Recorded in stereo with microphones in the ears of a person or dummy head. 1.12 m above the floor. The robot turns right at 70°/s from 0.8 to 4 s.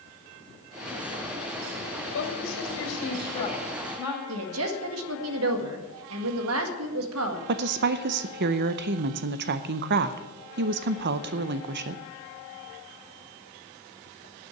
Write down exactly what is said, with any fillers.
Well, this is your scene to play. He had just finished looking it over, and when the last boot was polished. But despite his superior attainments in the tracking craft, he was compelled to relinquish it.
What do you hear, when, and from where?
2.1 s a woman speaking: 60° left, 6 m; by 4.2 s 170° right, 6 m
4.3 s a woman speaking: 75° right (ahead or behind), 1.9 m
7.5 s a woman speaking: 45° right (ahead or behind), 0.6 m